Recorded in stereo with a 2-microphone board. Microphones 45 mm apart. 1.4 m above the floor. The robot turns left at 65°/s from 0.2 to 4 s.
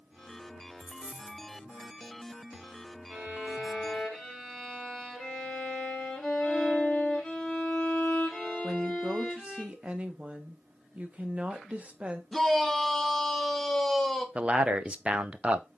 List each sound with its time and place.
0.8 s a dropped coin: 90° right, 1.9 m; by 1.4 s 125° right, 1.9 m
3.1 s a violin: 135° right, 3 m; by 9.6 s 165° left, 3 m
8.6 s a woman speaking: 30° right (ahead or behind), 1.3 m
12.3 s a shout: 5° left (ahead or behind), 1.5 m
14.3 s a man speaking: 30° right (ahead or behind), 0.6 m